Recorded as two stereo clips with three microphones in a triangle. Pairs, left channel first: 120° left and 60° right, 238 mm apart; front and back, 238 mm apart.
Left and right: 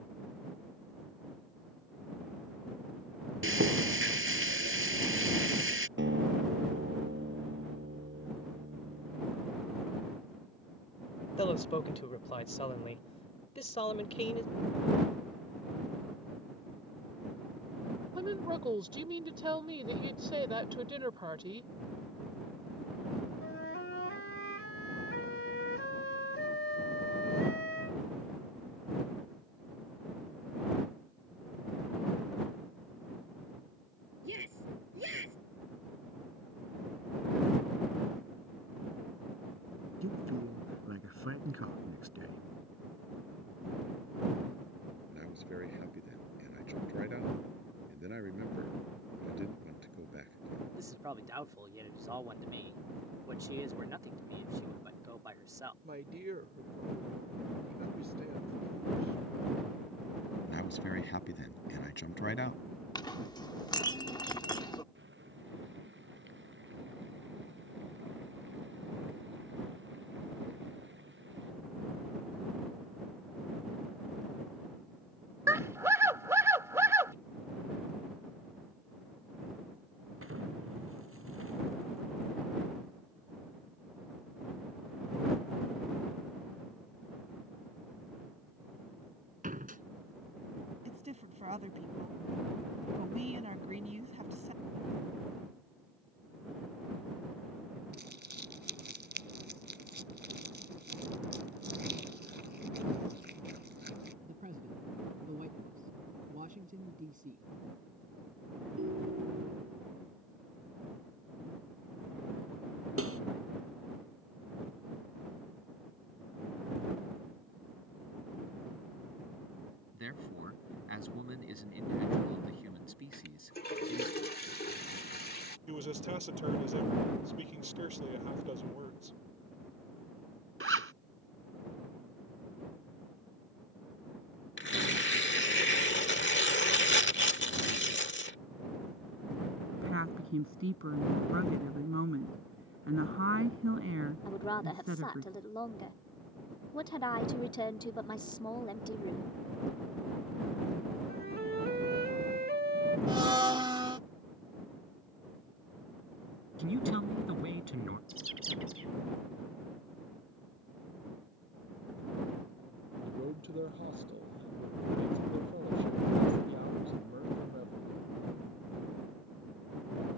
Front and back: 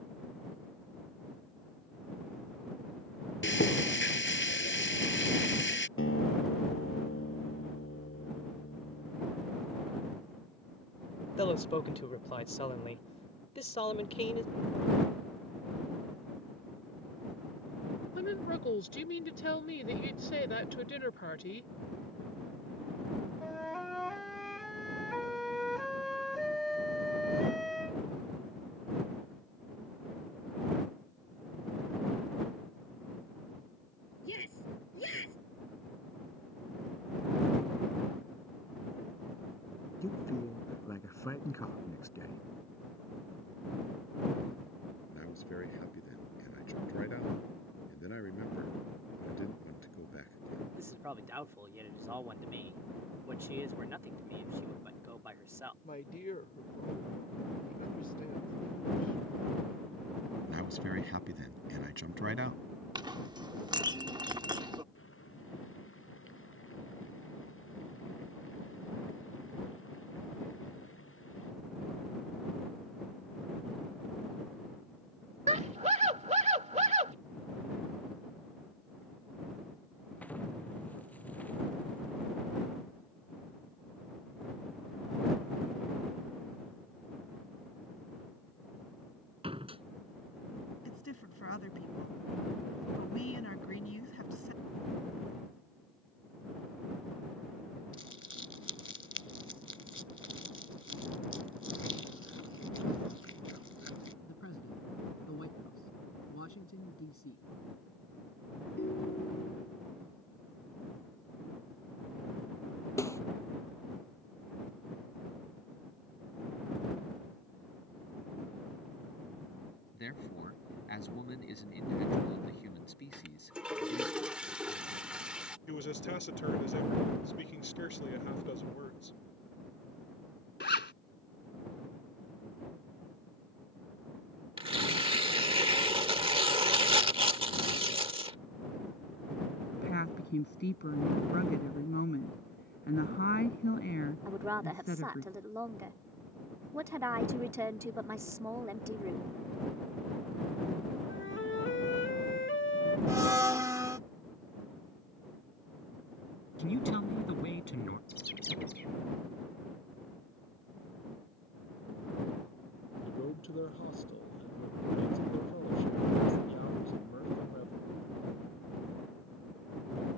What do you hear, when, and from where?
3.4 s frying: 35° right
6.0 s a guitar: 25° right
11.4 s a man speaking: 60° left
18.1 s a woman speaking: 5° left
23.4 s a flute: 90° left
34.2 s a shout: 30° right
40.0 s a man speaking: 75° right
45.1 s a man speaking: 25° right
50.8 s a man speaking: 115° right
55.8 s a woman speaking: 35° right
60.5 s a man speaking: 155° left
63.0 s a clink: 150° left
65.0 s boiling: 25° right
75.5 s a scream: 135° right
80.2 s an explosion: 85° right
89.4 s a door slam: 115° right
90.8 s a woman speaking: straight ahead
97.9 s crumpling: 20° right
104.2 s a man speaking: 5° right
108.8 s a ringtone: 45° right
113.0 s a snare drum: 75° right
119.9 s a man speaking: 40° right
123.1 s a toilet flushing: 95° left
125.7 s a man speaking: 10° right
130.6 s a zipper: 40° right
134.6 s tearing paper: 120° left
139.7 s a woman speaking: 40° right
144.2 s a woman speaking: 130° left
151.1 s a flute: 20° right
153.1 s a blender: 115° right
156.6 s a man speaking: 35° right
158.1 s a bird: 40° right
163.0 s a man speaking: 25° right